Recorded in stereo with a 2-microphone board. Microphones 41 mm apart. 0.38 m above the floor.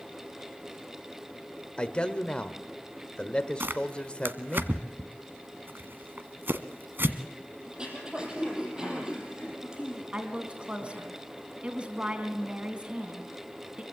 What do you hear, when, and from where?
1.8 s a man speaking: 25° left (ahead or behind), 1.4 m
3.6 s tearing paper: 60° right (ahead or behind), 1.1 m
7.7 s throat clearing: 20° right (ahead or behind), 4.5 m
10.1 s a woman speaking: 25° right (ahead or behind), 3.5 m